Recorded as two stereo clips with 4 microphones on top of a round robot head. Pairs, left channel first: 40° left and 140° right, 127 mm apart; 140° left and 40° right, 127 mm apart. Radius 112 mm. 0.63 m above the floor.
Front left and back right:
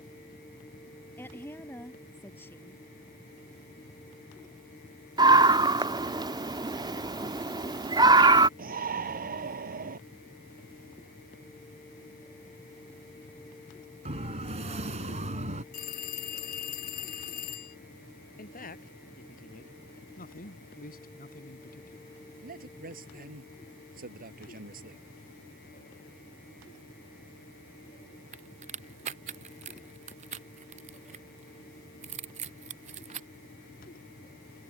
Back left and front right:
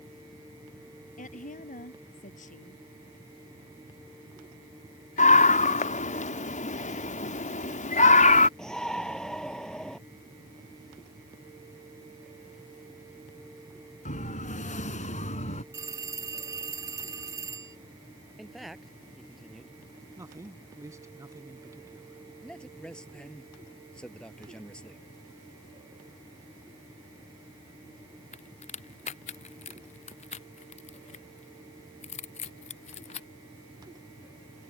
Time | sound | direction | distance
1.2 | a woman speaking | 115° left | ?
5.2 | a scream | 160° left | ?
8.6 | a shout | 135° right | ?
14.1 | a siren | 175° left | ?
15.7 | a phone ringing | 30° left | ?
18.4 | a man speaking | 50° left | ?
20.2 | a man speaking | 30° left | ?
22.4 | a man speaking | 135° right | ?
28.3 | a crack | straight behind | ?